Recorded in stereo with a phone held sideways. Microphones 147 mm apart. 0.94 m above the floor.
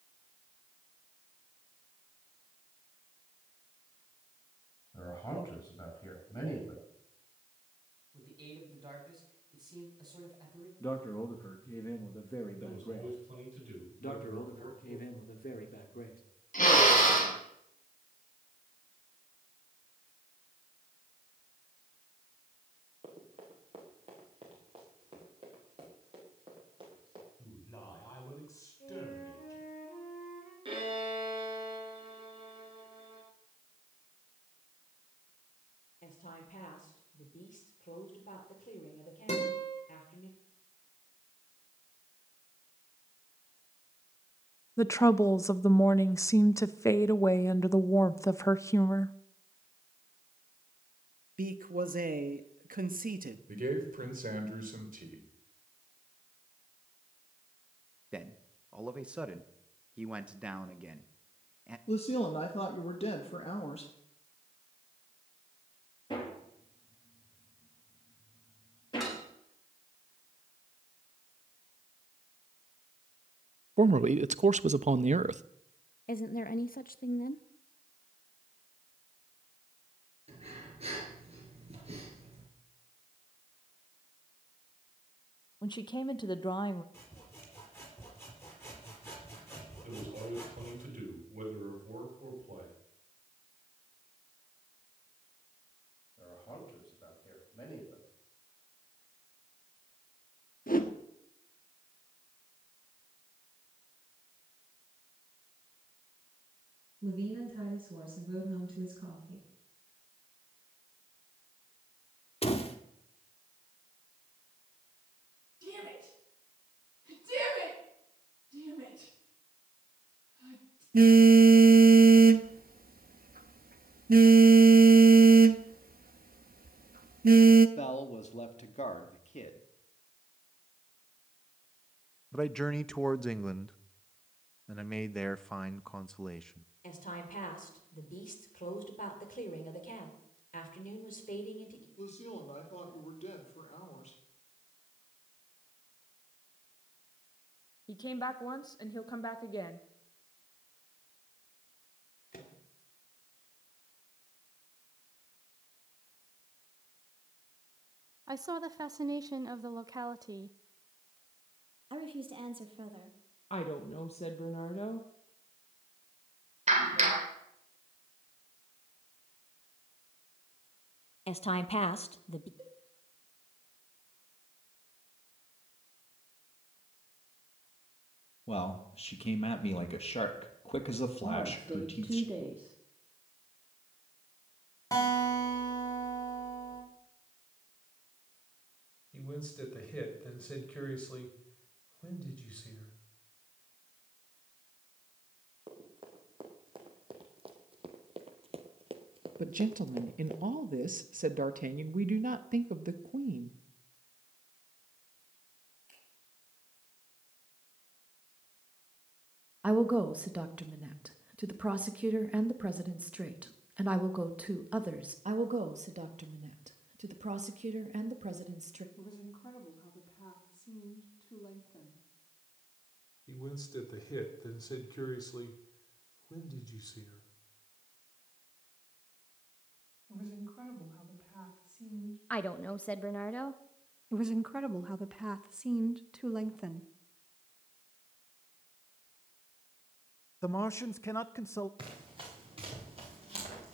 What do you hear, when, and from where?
4.9 s a man speaking: 25° left (ahead or behind), 7.5 m
8.1 s a man speaking: 30° right (ahead or behind), 7 m
10.8 s a man speaking: 20° left (ahead or behind), 1.6 m
12.6 s a man speaking: 50° right (ahead or behind), 9.5 m
14.0 s a man speaking: 80° left, 2 m
16.5 s a drill: 60° left (ahead or behind), 5 m
23.0 s running footsteps: 45° right (ahead or behind), 5 m; by 27.3 s 35° right (ahead or behind), 10 m
27.4 s a man speaking: 20° left (ahead or behind), 4 m
28.8 s a flute: 65° left (ahead or behind), 4.5 m
30.6 s a violin: 35° right (ahead or behind), 5.5 m
36.0 s a woman speaking: 70° left (ahead or behind), 3 m
39.3 s a guitar: 45° left (ahead or behind), 4.5 m
44.8 s a woman speaking: 20° left (ahead or behind), 0.6 m
51.4 s a man speaking: 75° right (ahead or behind), 1.1 m
53.5 s a man speaking: 70° right (ahead or behind), 3 m
58.1 s a man speaking: 5° right (ahead or behind), 0.9 m
61.9 s a woman speaking: 45° left (ahead or behind), 1.4 m
66.1 s hammering: 30° left (ahead or behind), 6.5 m
69.0 s dishes clattering: centre (ahead or behind), 4 m
73.8 s a man speaking: 55° right (ahead or behind), 0.6 m
76.1 s a woman speaking: 75° left (ahead or behind), 0.7 m
80.3 s breathing: 45° right (ahead or behind), 5 m
85.6 s a woman speaking: 30° left (ahead or behind), 0.9 m
86.9 s sawing: 15° left (ahead or behind), 5 m
89.8 s a man speaking: 60° right (ahead or behind), 6 m
96.2 s a man speaking: 30° left (ahead or behind), 6 m
100.7 s a whoosh: 70° left (ahead or behind), 1.2 m
107.0 s a woman speaking: 35° right (ahead or behind), 10 m
112.4 s a door slam: 40° left (ahead or behind), 1.3 m
115.6 s a shout: 30° right (ahead or behind), 9.5 m
120.9 s a phone buzzing: 85° right, 0.8 m
127.8 s a man speaking: 50° left (ahead or behind), 1.6 m
132.3 s a man speaking: 5° left (ahead or behind), 0.5 m
136.8 s a woman speaking: 65° left (ahead or behind), 3 m
142.0 s a woman speaking: 50° left (ahead or behind), 3 m
147.9 s a woman speaking: 25° left (ahead or behind), 1.1 m
152.3 s a microwave: 80° left, 2.5 m
158.3 s a woman speaking: 25° right (ahead or behind), 0.6 m
161.9 s a woman speaking: 35° right (ahead or behind), 1.8 m
163.5 s a woman speaking: 45° left (ahead or behind), 1.1 m
166.7 s a clap: 50° right (ahead or behind), 3.5 m
171.3 s a woman speaking: 45° left (ahead or behind), 0.8 m
172.6 s a cowbell: 35° right (ahead or behind), 3.5 m
178.5 s a man speaking: 45° left (ahead or behind), 1.6 m
181.2 s a woman speaking: 15° right (ahead or behind), 1.6 m
184.9 s a guitar: 25° left (ahead or behind), 3.5 m
189.1 s a man speaking: 10° left (ahead or behind), 4 m
195.7 s running footsteps: 35° right (ahead or behind), 4 m; by 200.4 s 5° right (ahead or behind), 1.3 m
199.4 s a woman speaking: 65° right (ahead or behind), 1.0 m
205.9 s a finger snap: 60° right (ahead or behind), 7 m
209.6 s a woman speaking: 10° right (ahead or behind), 1.3 m
215.2 s a woman speaking: 50° right (ahead or behind), 1.7 m
219.0 s a woman speaking: 30° left (ahead or behind), 2.5 m
223.3 s a man speaking: 25° left (ahead or behind), 2.5 m
230.1 s a woman speaking: 5° right (ahead or behind), 5 m
232.3 s a woman speaking: 10° left (ahead or behind), 0.8 m
234.1 s a woman speaking: 5° right (ahead or behind), 1.0 m
240.4 s a man speaking: 20° left (ahead or behind), 0.6 m
241.8 s running footsteps: 35° right (ahead or behind), 6 m; by 243.8 s 45° right (ahead or behind), 7 m